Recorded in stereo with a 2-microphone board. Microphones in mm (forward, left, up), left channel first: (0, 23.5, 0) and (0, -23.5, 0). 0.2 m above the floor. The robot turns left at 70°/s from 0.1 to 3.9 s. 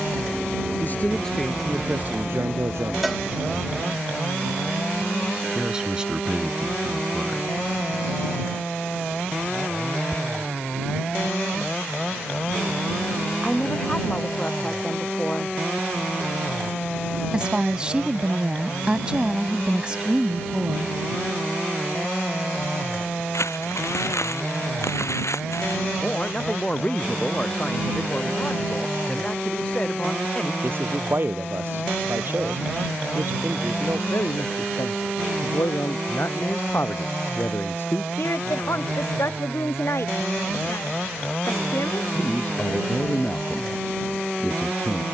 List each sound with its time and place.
0.8 s a man speaking: 45° left; by 2.9 s 105° right
3.0 s a cowbell: centre (ahead or behind); by 3.2 s 10° left (ahead or behind)
5.5 s a man speaking: 20° right (ahead or behind)
10.1 s whispering: 45° left (ahead or behind)
13.4 s a woman speaking: 20° left (ahead or behind)
17.3 s a woman speaking: 20° right (ahead or behind)
23.3 s crumpling: 70° left (ahead or behind)
26.0 s a man speaking: 25° left (ahead or behind)
30.6 s a man speaking: 50° right (ahead or behind)
34.1 s a man speaking: 75° left (ahead or behind)
36.1 s a man speaking: 45° left (ahead or behind)
38.2 s a woman speaking: 65° left (ahead or behind)
42.1 s a man speaking: 30° left (ahead or behind)